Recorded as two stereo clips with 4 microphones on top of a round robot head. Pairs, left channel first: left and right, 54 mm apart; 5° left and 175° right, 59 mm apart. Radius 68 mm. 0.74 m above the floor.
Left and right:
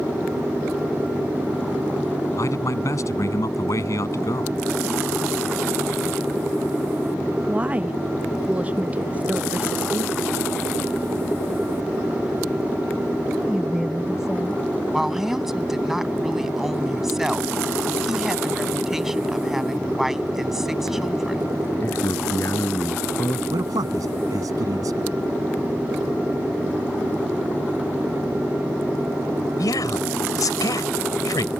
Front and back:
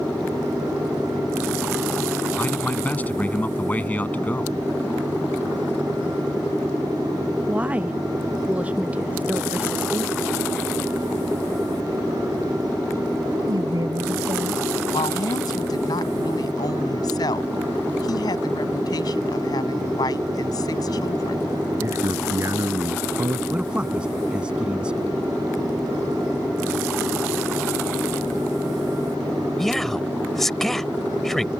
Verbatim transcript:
I did my best to bring him up the way he ought to go. Why? Foolish Mickey. Don't While Hampton did not really own himself, he had the reputation of having a wife and six children. Yeah, this cat. Shrink.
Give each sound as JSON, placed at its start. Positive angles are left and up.
{"t": 2.4, "sound": "a man speaking", "azimuth_deg": 65}
{"t": 7.5, "sound": "a woman speaking", "azimuth_deg": -135}
{"t": 13.3, "sound": "a woman speaking", "azimuth_deg": -170}
{"t": 14.9, "sound": "a woman speaking", "azimuth_deg": -5}
{"t": 21.8, "sound": "a man speaking", "azimuth_deg": 140}
{"t": 23.5, "sound": "a man speaking", "azimuth_deg": -100}
{"t": 29.6, "sound": "a man speaking", "azimuth_deg": 85}